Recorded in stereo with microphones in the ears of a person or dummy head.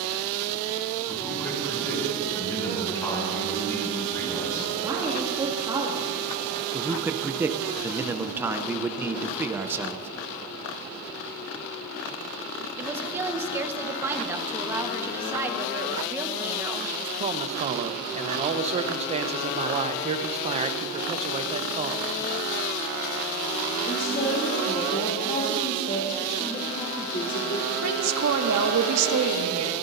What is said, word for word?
Who could predict the minimum time we would need to free ourselves? It was a feeling scarcely defined enough to allow her to decide whether it was real pain or only just calm must follow, and when all the circumstances of my life here conspired to perpetuate that calm. Prince Cornell will be staying here.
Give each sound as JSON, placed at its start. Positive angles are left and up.
{"t": 1.1, "sound": "a man speaking", "side_deg": 15, "distance_m": 6.5}
{"t": 4.8, "sound": "a woman speaking", "side_deg": -15, "distance_m": 2.0}
{"t": 6.7, "sound": "a man speaking", "side_deg": -10, "distance_m": 0.5}
{"t": 12.8, "sound": "a woman speaking", "side_deg": -10, "distance_m": 1.3}
{"t": 17.2, "sound": "a man speaking", "side_deg": -30, "distance_m": 1.0}
{"t": 23.9, "sound": "a woman speaking", "side_deg": 40, "distance_m": 2.5}
{"t": 27.8, "sound": "a woman speaking", "side_deg": -80, "distance_m": 1.9}